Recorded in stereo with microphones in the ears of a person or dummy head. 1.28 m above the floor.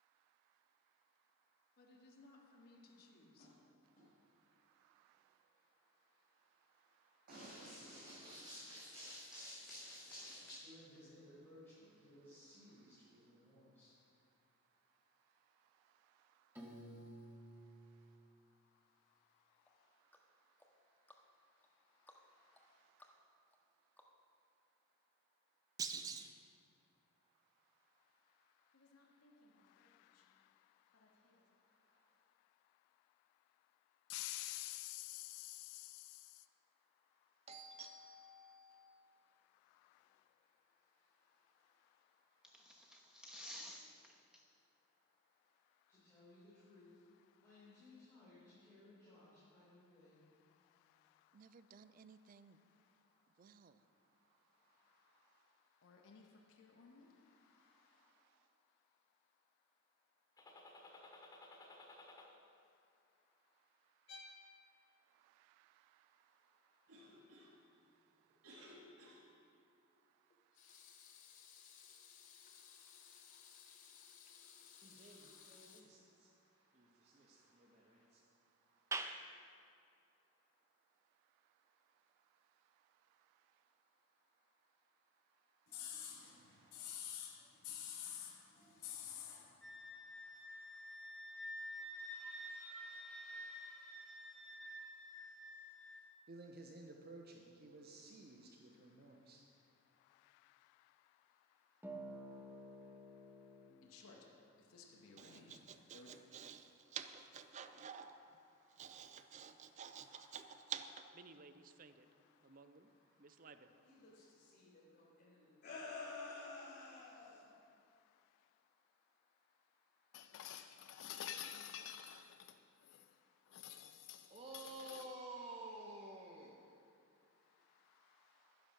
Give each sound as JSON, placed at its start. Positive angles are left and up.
{"t": 1.8, "sound": "a woman speaking", "side_deg": 55, "distance_m": 2.0}
{"t": 3.4, "sound": "tapping", "side_deg": 45, "distance_m": 5.5}
{"t": 7.3, "sound": "running footsteps", "side_deg": -45, "distance_m": 3.0}
{"t": 10.6, "sound": "a man speaking", "side_deg": 10, "distance_m": 5.5}
{"t": 16.6, "sound": "a piano", "side_deg": -15, "distance_m": 2.0}
{"t": 19.7, "sound": "ticking", "side_deg": 10, "distance_m": 1.3}
{"t": 25.8, "sound": "a clunk", "side_deg": -20, "distance_m": 0.7}
{"t": 28.7, "sound": "a woman speaking", "side_deg": 85, "distance_m": 2.5}
{"t": 34.1, "sound": "a hiss", "side_deg": 75, "distance_m": 0.5}
{"t": 37.5, "sound": "a doorbell", "side_deg": -30, "distance_m": 0.7}
{"t": 42.4, "sound": "tearing paper", "side_deg": 0, "distance_m": 1.0}
{"t": 45.9, "sound": "a woman speaking", "side_deg": 15, "distance_m": 4.5}
{"t": 51.3, "sound": "a woman speaking", "side_deg": -45, "distance_m": 0.6}
{"t": 55.8, "sound": "a woman speaking", "side_deg": 70, "distance_m": 1.3}
{"t": 60.4, "sound": "a gunshot", "side_deg": 20, "distance_m": 1.5}
{"t": 64.1, "sound": "a violin", "side_deg": 60, "distance_m": 1.0}
{"t": 66.9, "sound": "a cough", "side_deg": -80, "distance_m": 2.5}
{"t": 70.3, "sound": "a running tap", "side_deg": 40, "distance_m": 1.8}
{"t": 74.8, "sound": "a man speaking", "side_deg": -40, "distance_m": 1.5}
{"t": 78.9, "sound": "a clap", "side_deg": -15, "distance_m": 0.6}
{"t": 85.7, "sound": "a scream", "side_deg": 75, "distance_m": 4.5}
{"t": 89.6, "sound": "a flute", "side_deg": 5, "distance_m": 1.8}
{"t": 96.3, "sound": "a man speaking", "side_deg": -45, "distance_m": 1.1}
{"t": 101.8, "sound": "a guitar", "side_deg": -10, "distance_m": 1.1}
{"t": 103.8, "sound": "a man speaking", "side_deg": 75, "distance_m": 2.0}
{"t": 105.2, "sound": "chopping", "side_deg": -40, "distance_m": 0.6}
{"t": 111.1, "sound": "a man speaking", "side_deg": -45, "distance_m": 0.6}
{"t": 113.8, "sound": "a man speaking", "side_deg": 55, "distance_m": 4.5}
{"t": 115.6, "sound": "a shout", "side_deg": 55, "distance_m": 3.5}
{"t": 120.1, "sound": "dishes clattering", "side_deg": 70, "distance_m": 0.6}
{"t": 124.3, "sound": "a shout", "side_deg": -25, "distance_m": 1.0}